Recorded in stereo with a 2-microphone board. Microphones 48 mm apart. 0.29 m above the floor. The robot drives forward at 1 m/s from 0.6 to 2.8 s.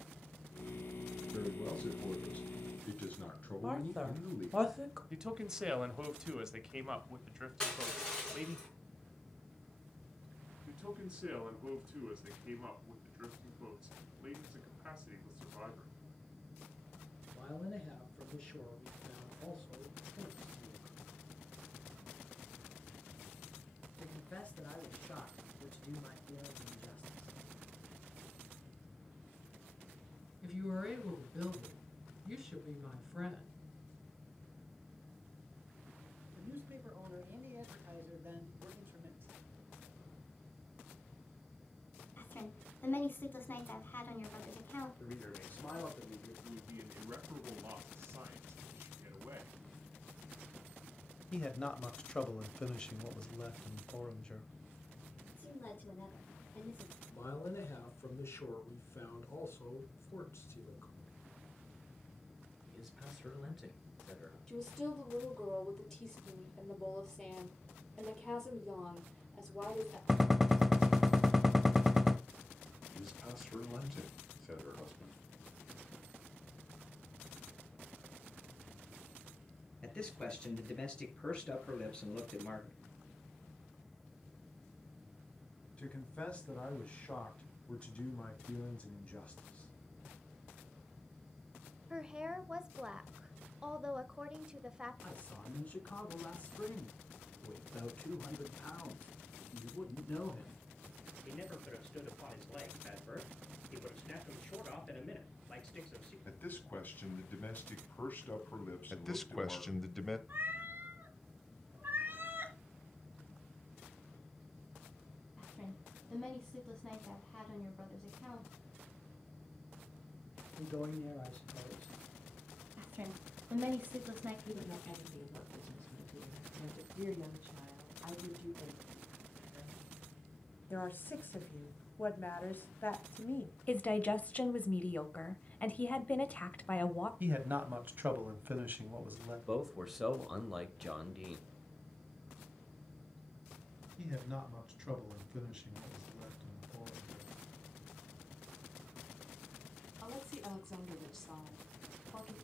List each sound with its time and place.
1.3 s a man speaking: 25° left (ahead or behind), 3 m; by 4.6 s 35° left (ahead or behind), 2 m
3.6 s a woman speaking: 5° right (ahead or behind), 1.4 m
5.1 s a man speaking: 10° right (ahead or behind), 1.1 m
7.6 s crushing: 15° left (ahead or behind), 4.5 m
10.7 s a man speaking: 15° right (ahead or behind), 2.5 m
17.3 s a man speaking: 15° left (ahead or behind), 5 m
24.0 s a man speaking: 25° left (ahead or behind), 3.5 m
30.4 s a woman speaking: 5° right (ahead or behind), 4.5 m
36.4 s a man speaking: 45° right (ahead or behind), 2.5 m
42.2 s a woman speaking: 50° left (ahead or behind), 2.5 m
45.0 s a man speaking: 35° left (ahead or behind), 5 m
46.4 s a man speaking: 55° right (ahead or behind), 1.7 m
51.3 s a man speaking: 20° left (ahead or behind), 0.9 m
55.3 s a woman speaking: 45° left (ahead or behind), 4 m
57.1 s a man speaking: 65° left (ahead or behind), 2.5 m
62.7 s a man speaking: centre (ahead or behind), 5 m
64.5 s a woman speaking: 10° left (ahead or behind), 5.5 m
70.1 s a gunshot: 5° right (ahead or behind), 0.7 m
72.9 s a man speaking: centre (ahead or behind), 5 m
79.8 s a man speaking: 20° left (ahead or behind), 4 m
85.8 s a man speaking: 25° left (ahead or behind), 2 m
91.9 s a woman speaking: 15° right (ahead or behind), 0.9 m
95.0 s a man speaking: 30° left (ahead or behind), 3 m
101.2 s a man speaking: 15° left (ahead or behind), 4 m
106.2 s a man speaking: 40° left (ahead or behind), 1.9 m
108.9 s a man speaking: 10° left (ahead or behind), 1.1 m
110.3 s a cat meowing: 50° right (ahead or behind), 2 m
115.4 s a woman speaking: 5° left (ahead or behind), 2 m
120.6 s a man speaking: 25° left (ahead or behind), 2.0 m
122.8 s a woman speaking: 40° right (ahead or behind), 1.7 m
124.5 s a woman speaking: 30° left (ahead or behind), 3.5 m
127.0 s a woman speaking: 25° right (ahead or behind), 1.8 m
130.7 s a woman speaking: 45° left (ahead or behind), 1.4 m
133.7 s a woman speaking: 30° left (ahead or behind), 1.1 m
137.2 s a man speaking: 40° right (ahead or behind), 1.5 m
139.5 s a man speaking: 5° right (ahead or behind), 1.0 m
144.0 s a man speaking: 15° right (ahead or behind), 3.5 m
150.0 s a woman speaking: 5° left (ahead or behind), 2.5 m